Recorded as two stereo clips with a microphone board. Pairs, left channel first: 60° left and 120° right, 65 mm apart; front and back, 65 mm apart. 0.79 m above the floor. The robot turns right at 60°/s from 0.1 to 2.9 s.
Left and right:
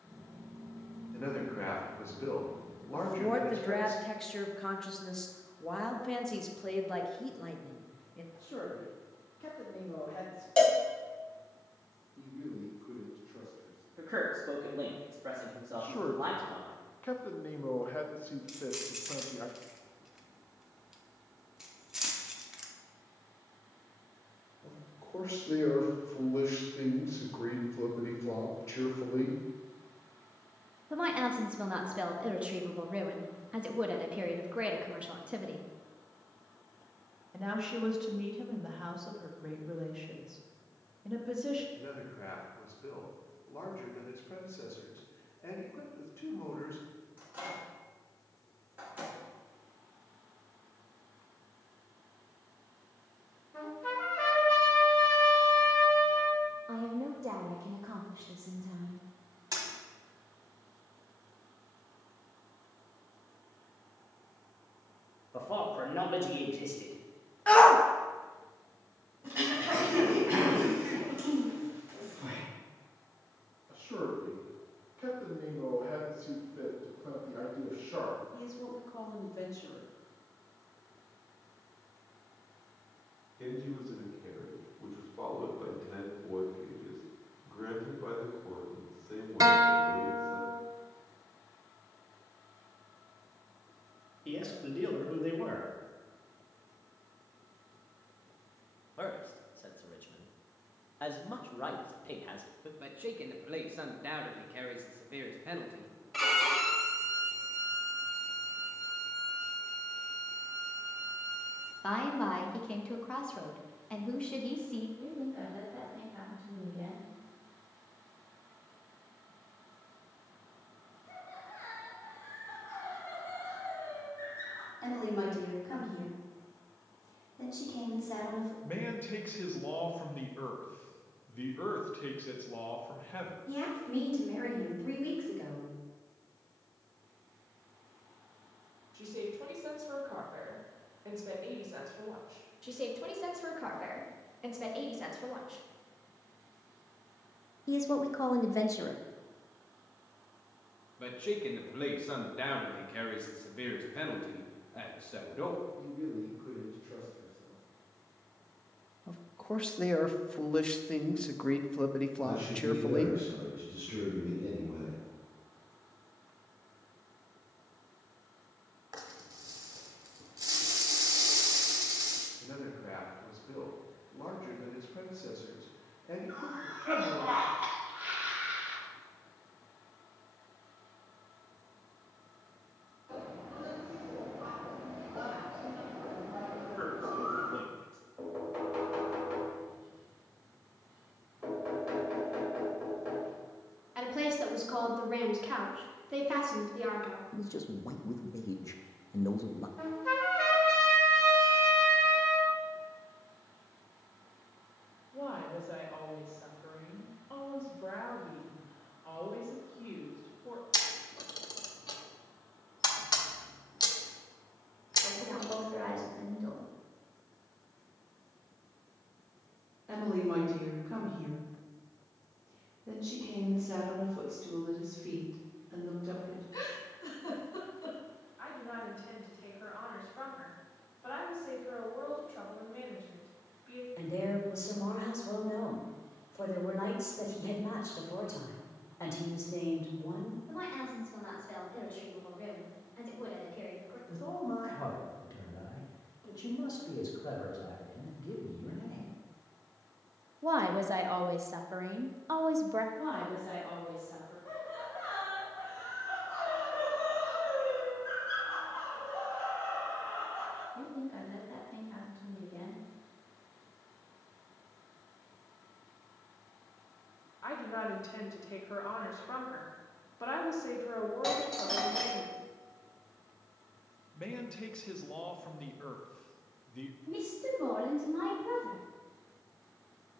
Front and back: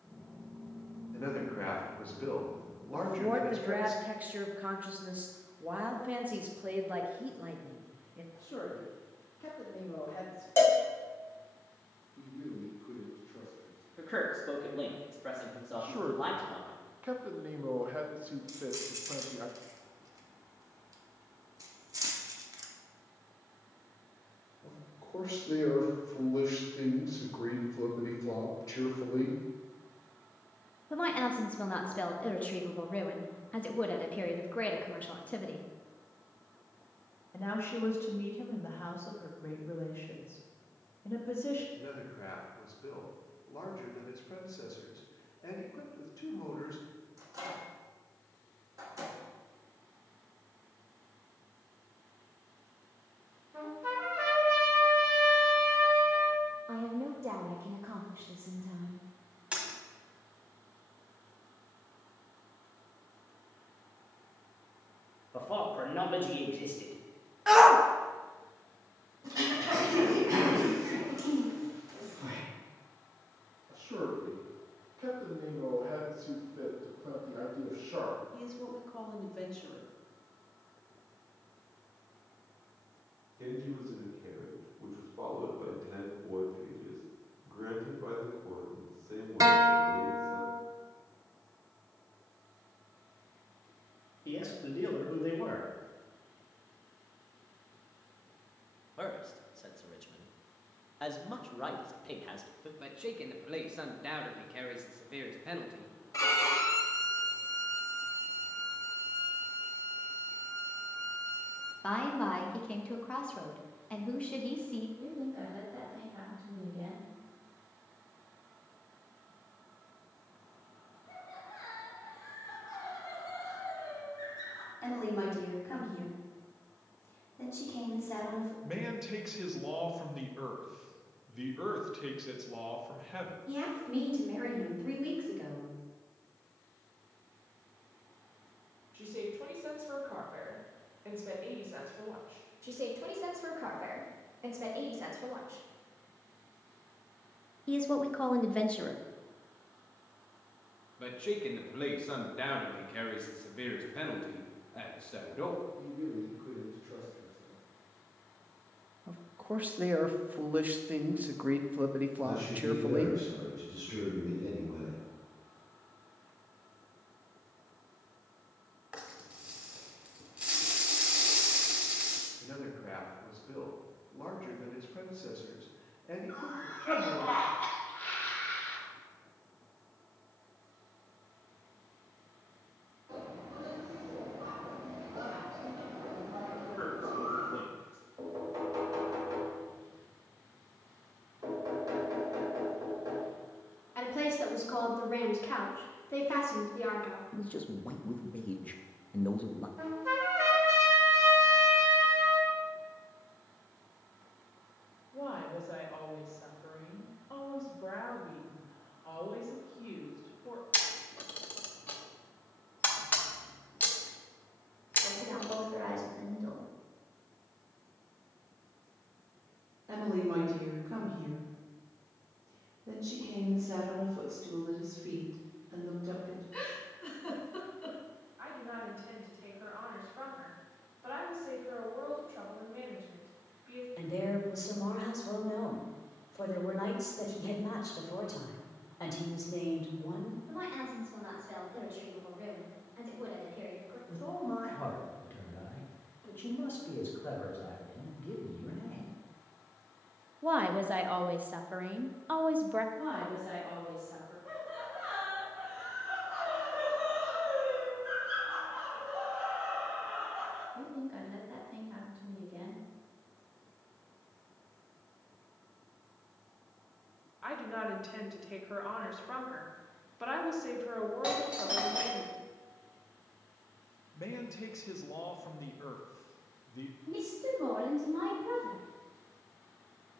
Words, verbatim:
Another craft was built, larger Athwart than its the drab predecessor. texture of consciousness, wild fancies played like heat lightning. In sure, Captain Nemo had... He really couldn't trust us. Kirk spoke at length, expressing himself as sure, delighted by it. Captain Nemo hadn't seen fit to plant the... Of course they are foolish things, agreed Flippity Flop cheerfully. But my absence will not spell irretrievable ruin, as it would at a period of greater commercial activity. And now she was to meet him in the house of her great relations, in a position... Another craft was built, larger than its predecessors, and equipped with two motors... I have no doubt I can accomplish this in time. Before chronology existed. Oh! Assuredly, Captain Nemo hadn't seen fit to plant the idea of shark. He is what we call an adventurer. Genji was in a carriage, which was followed by ten boy pages, granted by the court in the same way that a lady sent. He asked the dealer who they were. First, said Sir Richmond, as much right as a pig has to... But shaking the police undoubtedly carries the severest penalty. By and by, he came to a crossroad, and who should he see? You think I'd let that thing happen to me again? Emily, my dear, come here. Then she came and sat on a... Man takes his law from the earth. The earth takes its law from heaven. He asked me to marry him three weeks ago. She saved twenty cents for a car fare and spent eighty cents for lunch. She saved twenty cents for a car fare and spent eighty cents for lunch. He is what we call an adventurer. But shaking the police undoubtedly carries the severest penalty at Salvador. He really couldn't trust herself. Of course they are foolish things, agreed Flippity Flop cheerfully. I should be very sorry to disturb you in any way. Another craft was built, larger than its predecessors, and equipped with two motors. At a place that was called the Ram's Couch, they fastened the Argo. He was just white with rage, and knows a lot. Why was I always suffering, always browbeaten, always accused for... Open out both her eyes, Grendel. Emily, my dear, come here. Then she came and sat on a footstool at his feet and looked up at... I do not intend to take her honors from her, but I will save her a world of trouble in management. Be it... And there was Sir Marhaus well known, for there were knights that he had matched aforetime, and he was named one... But my absence will not spell irretrievable ruin, as it would at a period of great... With all my heart, returned I, but you must be as clever as I've been, and give me your name. Why was I always suffering, always bra- Why was I always suffering? You think I'd let that thing happen to me again? I do not intend to take her honors from her, but I will save her a world of trouble in management. Man takes his law from the earth. The Mister Morland, my brother.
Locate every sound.
1.1 s a man speaking: straight ahead, 1.3 m; by 4.0 s 105° left, 1.3 m
3.0 s a woman speaking: 135° left, 0.7 m
8.3 s a man speaking: 15° left, 1.0 m
10.6 s a cowbell: 5° right, 1.0 m
12.2 s a man speaking: 45° right, 1.4 m
14.0 s a man speaking: 80° right, 1.1 m
15.7 s a man speaking: 120° left, 0.7 m
18.5 s keys jangling: 155° left, 0.8 m
24.6 s a man speaking: 15° left, 2 m
30.9 s a woman speaking: 60° right, 0.8 m
37.3 s a woman speaking: 40° right, 1.1 m
41.8 s a man speaking: 10° left, 1.4 m
47.2 s a microwave: straight behind, 1.7 m
53.5 s a trumpet: 130° left, 1.7 m
56.7 s a woman speaking: 145° right, 0.6 m
59.5 s a dropped coin: 110° right, 1.2 m
65.3 s a man speaking: 40° left, 1.1 m
67.5 s a shout: 105° left, 0.6 m
69.2 s throat clearing: straight behind, 2.5 m
73.7 s a man speaking: 170° left, 3 m
78.3 s a woman speaking: 80° left, 1.5 m
83.4 s a man speaking: 150° left, 3 m
89.4 s a guitar: 150° right, 0.5 m
94.2 s a man speaking: 20° right, 1.5 m
99.0 s a man speaking: 70° left, 0.7 m
102.8 s a man speaking: 120° right, 0.7 m
106.1 s a violin: 30° right, 0.8 m
111.8 s a woman speaking: 25° left, 0.8 m
115.0 s a woman speaking: 175° left, 3 m
121.1 s laughter: 10° left, 2.5 m
124.8 s a woman speaking: 45° left, 1.9 m
128.6 s a man speaking: 100° left, 0.9 m
133.5 s a woman speaking: 115° left, 2 m
138.9 s a woman speaking: 130° right, 1.4 m
142.6 s a woman speaking: 160° left, 1.3 m
147.7 s a woman speaking: 65° left, 0.6 m
151.0 s a man speaking: 35° left, 1.0 m
155.8 s a man speaking: 130° left, 3 m
159.1 s a man speaking: 130° left, 0.5 m
162.2 s a man speaking: 175° right, 2 m
168.9 s a rattle: 110° right, 1.4 m
172.4 s a man speaking: 70° left, 1.0 m
176.3 s a cough: 60° right, 1.7 m
183.1 s a bird: 170° left, 2 m
186.6 s a man speaking: straight ahead, 0.9 m
188.2 s knocking: 165° left, 2 m
193.9 s a woman speaking: 45° right, 1.7 m
197.3 s a man speaking: 60° left, 0.6 m
199.8 s a trumpet: 135° left, 2 m
205.1 s a woman speaking: 10° left, 1.4 m
210.7 s a camera shutter: 60° left, 0.7 m
215.0 s a woman speaking: 165° left, 2.5 m
219.9 s a woman speaking: 165° left, 2.0 m
226.5 s a giggle: 70° left, 1.6 m
228.4 s a woman speaking: 130° left, 3.5 m
234.0 s a woman speaking: 20° left, 2 m
240.5 s a woman speaking: 125° left, 3 m
244.1 s a man speaking: 55° left, 1.7 m
250.4 s a woman speaking: 125° right, 0.5 m
252.9 s a woman speaking: 120° left, 2 m
254.4 s laughter: 135° left, 2.5 m
260.7 s a woman speaking: 115° left, 2.5 m
267.4 s a woman speaking: 95° left, 1.1 m
271.2 s a doorbell: 135° left, 0.8 m
274.1 s a man speaking: 15° right, 0.7 m
277.1 s a woman speaking: 170° left, 3 m